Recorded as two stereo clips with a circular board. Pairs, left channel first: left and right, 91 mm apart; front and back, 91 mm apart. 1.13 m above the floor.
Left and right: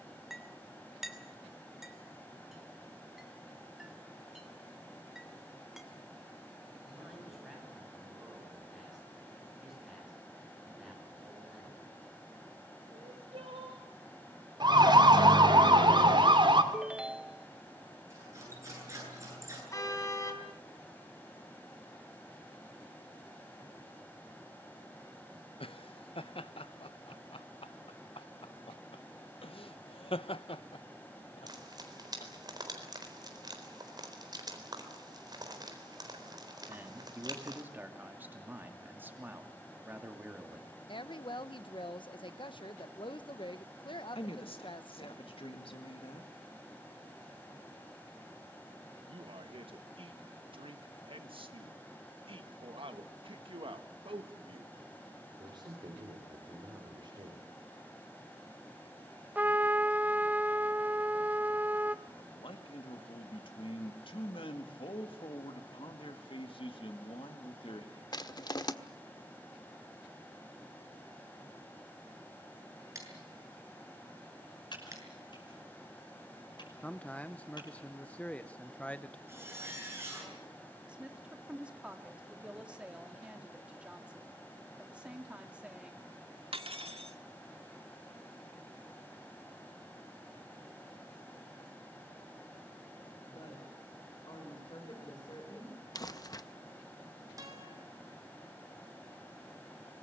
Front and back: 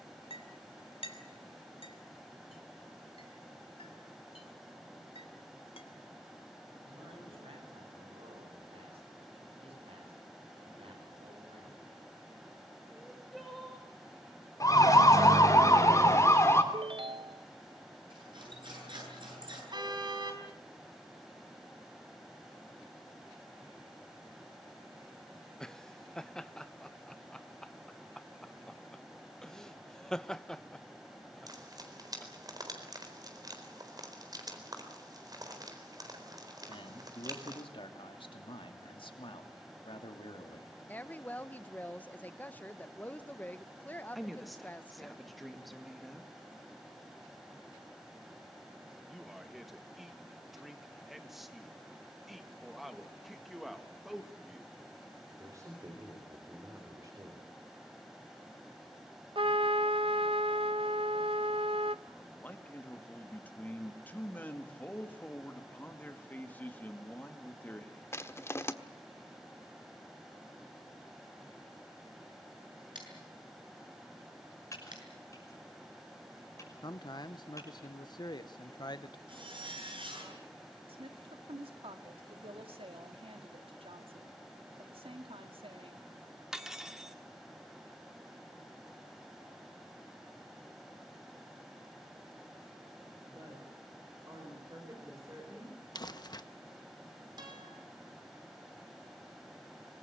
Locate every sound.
0.3 s a clink: 5° right, 3 m
6.8 s a man speaking: 175° right, 10 m
12.9 s crying: 90° right, 6 m
14.6 s a siren: 50° right, 4 m; by 16.6 s 60° right, 3 m
16.7 s a ringtone: 170° right, 0.6 m
18.1 s cutlery clinking: 145° right, 9.5 m
19.7 s a car horn: 145° left, 4 m
25.6 s laughter: 85° left, 0.7 m
31.5 s frying: 135° right, 4 m
36.7 s a man speaking: 20° right, 2.5 m
40.9 s a woman speaking: 70° left, 0.9 m
44.1 s a woman speaking: 90° left, 1.9 m
49.1 s a man speaking: 90° right, 1.8 m
55.4 s a man speaking: 125° right, 3.5 m
59.4 s a trumpet: 160° right, 0.6 m
62.0 s a man speaking: 70° left, 2 m
68.1 s crushing: 60° left, 1.1 m
73.0 s scissors: 145° right, 6.5 m
74.7 s typing on a keyboard: 55° left, 6 m
76.8 s a man speaking: 20° left, 0.8 m
79.3 s a zipper: 155° right, 6.5 m
80.9 s a woman speaking: 170° right, 2 m
86.5 s cutlery clinking: 95° right, 1.7 m
93.3 s a woman speaking: 125° left, 5 m
96.0 s crumpling: 45° left, 1.0 m
97.4 s a guitar: 140° right, 5 m